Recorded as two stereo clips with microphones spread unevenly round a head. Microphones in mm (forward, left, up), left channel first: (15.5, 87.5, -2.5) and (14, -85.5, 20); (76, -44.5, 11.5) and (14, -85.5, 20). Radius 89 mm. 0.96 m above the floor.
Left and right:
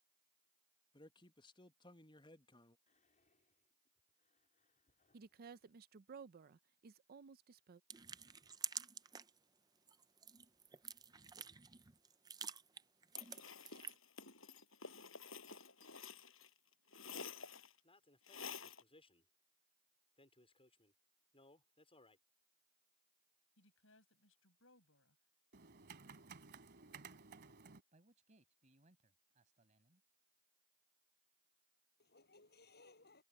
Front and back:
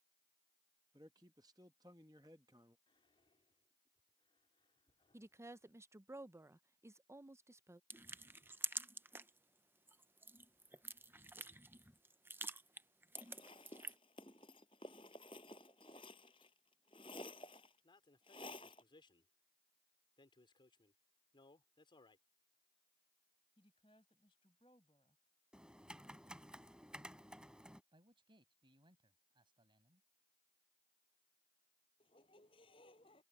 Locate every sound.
0.9 s a man speaking: 150° left
2.9 s whispering: 40° left
5.1 s a woman speaking: 100° right
7.9 s crushing: 140° right
13.2 s dishes clattering: 80° left
17.8 s a man speaking: 30° left
23.6 s a woman speaking: 80° left
25.5 s typing on a keyboard: 70° right
27.9 s a man speaking: 145° right
32.0 s a squeak: 55° left